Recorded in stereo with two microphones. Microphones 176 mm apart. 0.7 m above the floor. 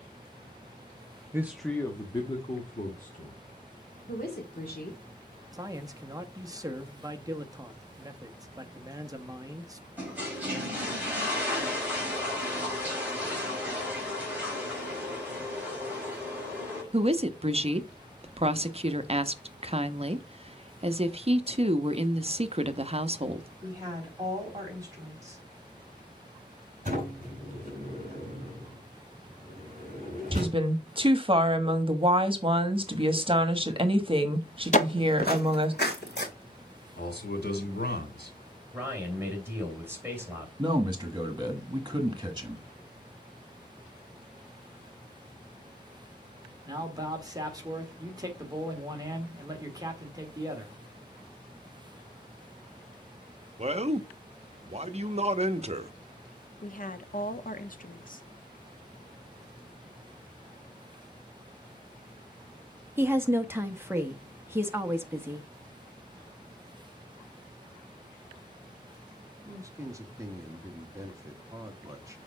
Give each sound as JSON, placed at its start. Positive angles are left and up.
{"t": 1.3, "sound": "a man speaking", "side_deg": -15, "distance_m": 0.8}
{"t": 4.1, "sound": "a woman speaking", "side_deg": 60, "distance_m": 2.0}
{"t": 5.5, "sound": "a man speaking", "side_deg": -20, "distance_m": 0.8}
{"t": 10.0, "sound": "a toilet flushing", "side_deg": -10, "distance_m": 4.0}
{"t": 16.9, "sound": "a woman speaking", "side_deg": -35, "distance_m": 0.6}
{"t": 23.6, "sound": "a woman speaking", "side_deg": -20, "distance_m": 4.5}
{"t": 26.9, "sound": "a sliding door", "side_deg": -45, "distance_m": 4.0}
{"t": 30.3, "sound": "a woman speaking", "side_deg": -30, "distance_m": 1.1}
{"t": 34.7, "sound": "footsteps", "side_deg": 45, "distance_m": 0.9}
{"t": 37.0, "sound": "a man speaking", "side_deg": 75, "distance_m": 3.0}
{"t": 38.7, "sound": "a man speaking", "side_deg": -15, "distance_m": 3.0}
{"t": 40.6, "sound": "a man speaking", "side_deg": -25, "distance_m": 1.3}
{"t": 46.6, "sound": "a man speaking", "side_deg": -20, "distance_m": 1.7}
{"t": 53.6, "sound": "a man speaking", "side_deg": -40, "distance_m": 0.7}
{"t": 56.6, "sound": "a woman speaking", "side_deg": 50, "distance_m": 0.8}
{"t": 63.0, "sound": "a woman speaking", "side_deg": -15, "distance_m": 0.9}
{"t": 69.5, "sound": "a man speaking", "side_deg": -15, "distance_m": 1.2}